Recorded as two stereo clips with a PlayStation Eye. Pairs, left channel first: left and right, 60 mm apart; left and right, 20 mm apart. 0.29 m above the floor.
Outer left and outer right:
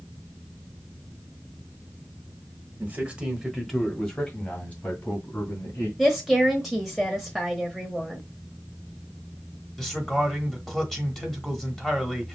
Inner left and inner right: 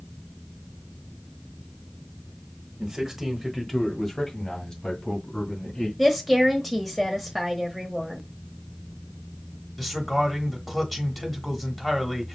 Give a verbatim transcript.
In sixteen fifty-two, it was recognized by Pope Urban the eighth. This guarantee satisfied everyone. Disregarding the clutching tentacles entirely,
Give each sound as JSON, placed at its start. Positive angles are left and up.
{"t": 2.8, "sound": "a man speaking", "side_deg": -30, "distance_m": 1.4}
{"t": 6.0, "sound": "a woman speaking", "side_deg": -5, "distance_m": 1.0}
{"t": 9.8, "sound": "a man speaking", "side_deg": 5, "distance_m": 1.1}